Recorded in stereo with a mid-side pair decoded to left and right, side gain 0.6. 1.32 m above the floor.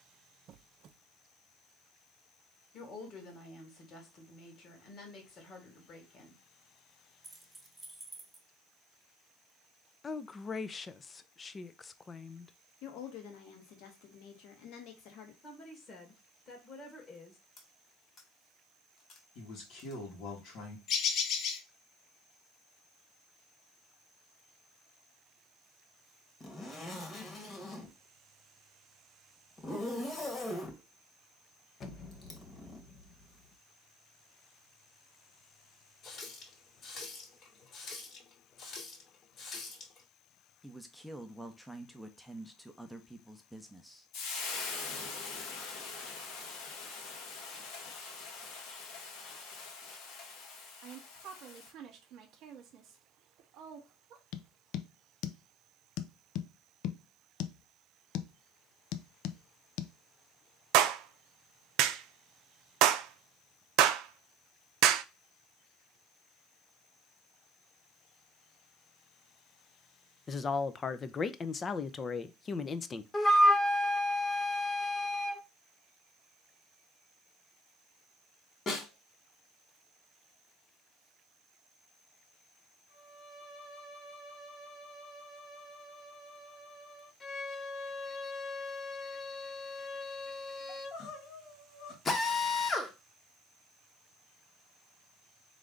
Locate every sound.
0.5 s a squeak: 55° right, 0.5 m
2.7 s a woman speaking: 50° left, 2 m
7.2 s keys jangling: 15° right, 1.2 m
10.0 s a woman speaking: 25° left, 0.5 m
12.8 s a woman speaking: 70° left, 1.6 m
15.4 s a woman speaking: 40° left, 1.7 m
17.6 s cutlery clinking: 50° left, 2.5 m
19.4 s a man speaking: 65° left, 1.9 m
20.9 s a bird: 55° left, 0.9 m
26.4 s a zipper: 30° left, 1.7 m
31.8 s an explosion: 45° left, 0.9 m
36.0 s a running tap: 50° left, 2.0 m
40.6 s a man speaking: straight ahead, 0.7 m
44.1 s frying: 70° left, 1.6 m
50.8 s a woman speaking: 65° right, 1.0 m
54.3 s tapping: 70° left, 0.5 m
60.7 s a clap: 70° right, 0.5 m
70.3 s a woman speaking: 30° left, 0.6 m
73.1 s a flute: 20° left, 0.7 m
78.7 s a snare drum: 40° left, 2 m
82.9 s a violin: 45° left, 1.9 m
87.2 s a violin: 30° left, 0.6 m
90.7 s crying: 55° left, 1.3 m
92.0 s a drill: 30° left, 1.2 m